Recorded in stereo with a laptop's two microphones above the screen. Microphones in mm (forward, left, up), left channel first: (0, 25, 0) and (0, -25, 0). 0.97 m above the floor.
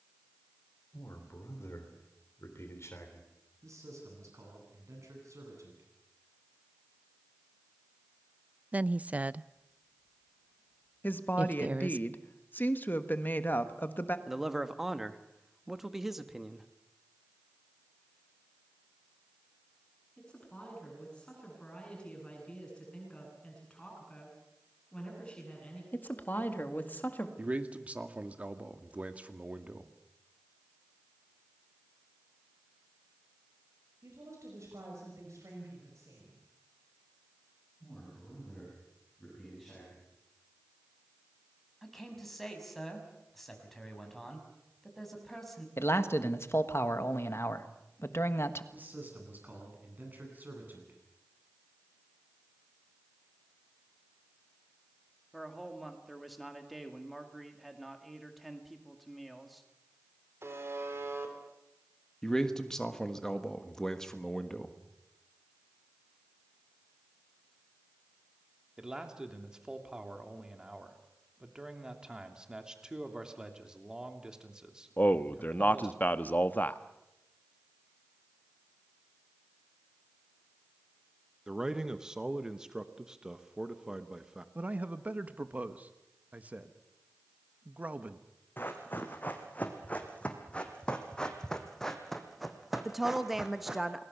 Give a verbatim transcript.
Or brother, repeated Shaggy. This system is called indentured servitude. Then he said, His body indeed is... seems to have been made up of the ba- The lover of honor. What will be his opinion? It supplied her with such a variety of ideas to think of and to talk about. Whenever she had any... It supplied her with such a... He raised himself on his elbow and glanced from the window. He told us to describe something strange we had seen. Or brother, repeated Shaggy. I came to say, sir, the secretary went on, that there's a person... It lasted in its full power only an hour, but during that time... The system was called indentured servitude. For a whole month, there was not a day when Marguerite had not eight or ten people to meals. He raised himself on his elbow and glanced from the window. It lasted in its full power only an hour, but during that time snatched two of our sledges long distances. Oh, they're not as bad as all that. The writing of solid instructive stuff fortified by fact. But I have a better to propose, I said. Grauben. The total damage done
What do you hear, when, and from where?
0.9 s a man speaking: 60° left (ahead or behind), 3.5 m
3.6 s a man speaking: 80° right, 9 m
8.7 s a woman speaking: 30° right (ahead or behind), 0.5 m
11.0 s a woman speaking: 40° left (ahead or behind), 1.3 m
14.3 s a man speaking: 5° right (ahead or behind), 1.0 m
20.2 s a woman speaking: 20° left (ahead or behind), 8 m
25.9 s a woman speaking: 35° left (ahead or behind), 1.9 m
27.4 s a man speaking: 25° right (ahead or behind), 2 m
34.0 s a woman speaking: 75° right (ahead or behind), 6 m
37.8 s a man speaking: centre (ahead or behind), 9 m
41.8 s a man speaking: 5° left (ahead or behind), 6.5 m
45.8 s a man speaking: 55° left (ahead or behind), 1.4 m
48.7 s a man speaking: 35° right (ahead or behind), 9 m
55.3 s a man speaking: centre (ahead or behind), 2 m
60.4 s a buzzer: 55° right (ahead or behind), 3 m
62.2 s a man speaking: 10° left (ahead or behind), 1.5 m
68.8 s a man speaking: 15° right (ahead or behind), 3 m
75.0 s a man speaking: 35° left (ahead or behind), 1.2 m
81.5 s a man speaking: 15° right (ahead or behind), 0.9 m
84.5 s a man speaking: 30° right (ahead or behind), 1.5 m
88.6 s running footsteps: 40° left (ahead or behind), 4 m; by 93.8 s 15° right (ahead or behind), 3 m
92.8 s a woman speaking: 5° right (ahead or behind), 1.3 m